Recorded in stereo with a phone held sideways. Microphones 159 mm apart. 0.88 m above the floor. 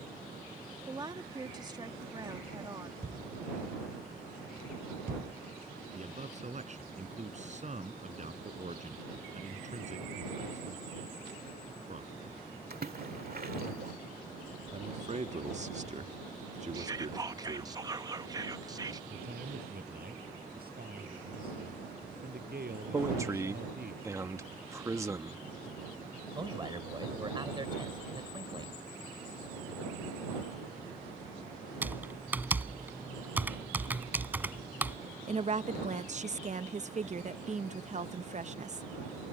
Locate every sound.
0.9 s a woman speaking: 25° right (ahead or behind)
3.0 s a thud: 80° right
5.9 s a man speaking: 50° right (ahead or behind)
12.7 s a splash: 80° right
14.7 s a man speaking: 45° right (ahead or behind)
16.8 s whispering: 25° right (ahead or behind)
19.1 s a man speaking: 80° right
22.9 s a man speaking: 20° right (ahead or behind)
26.4 s a man speaking: 30° right (ahead or behind)
31.8 s typing on a keyboard: 10° right (ahead or behind)
35.3 s a woman speaking: 50° right (ahead or behind)